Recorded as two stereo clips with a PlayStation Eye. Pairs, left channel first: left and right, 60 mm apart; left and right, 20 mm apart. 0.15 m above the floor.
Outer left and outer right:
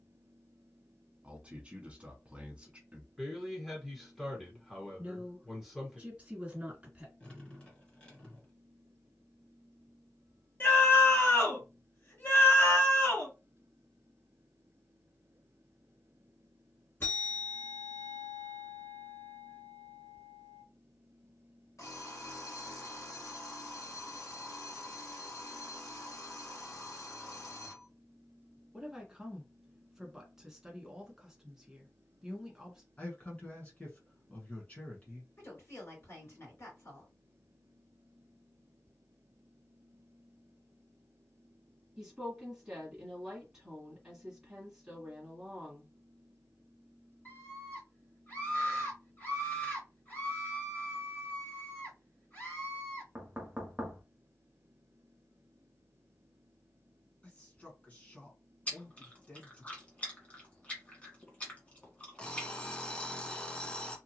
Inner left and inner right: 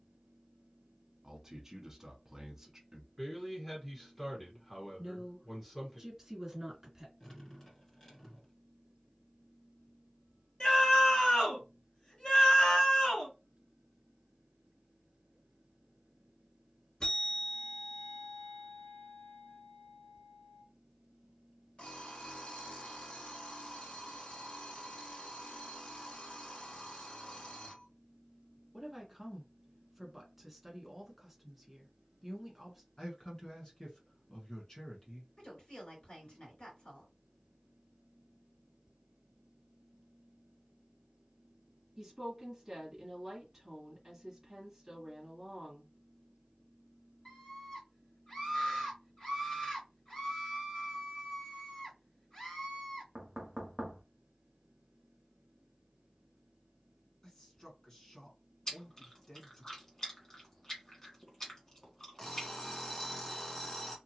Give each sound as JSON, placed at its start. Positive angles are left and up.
{"t": 1.2, "sound": "a man speaking", "side_deg": -15, "distance_m": 1.0}
{"t": 3.2, "sound": "a man speaking", "side_deg": 5, "distance_m": 1.3}
{"t": 5.0, "sound": "a woman speaking", "side_deg": -20, "distance_m": 1.9}
{"t": 7.2, "sound": "dripping", "side_deg": 20, "distance_m": 1.9}
{"t": 10.6, "sound": "a scream", "side_deg": 35, "distance_m": 1.8}
{"t": 17.0, "sound": "a bell", "side_deg": 35, "distance_m": 2.0}
{"t": 21.8, "sound": "an alarm clock", "side_deg": 55, "distance_m": 1.6}
{"t": 28.7, "sound": "a woman speaking", "side_deg": -5, "distance_m": 1.3}
{"t": 33.0, "sound": "a man speaking", "side_deg": 25, "distance_m": 1.3}
{"t": 35.4, "sound": "a woman speaking", "side_deg": 45, "distance_m": 2.5}
{"t": 42.0, "sound": "a woman speaking", "side_deg": -10, "distance_m": 1.6}
{"t": 47.2, "sound": "a scream", "side_deg": 35, "distance_m": 2.0}
{"t": 53.1, "sound": "knocking", "side_deg": -20, "distance_m": 1.1}
{"t": 57.2, "sound": "a man speaking", "side_deg": 25, "distance_m": 1.2}
{"t": 58.7, "sound": "chewing", "side_deg": 25, "distance_m": 1.3}
{"t": 62.2, "sound": "an alarm clock", "side_deg": 15, "distance_m": 0.9}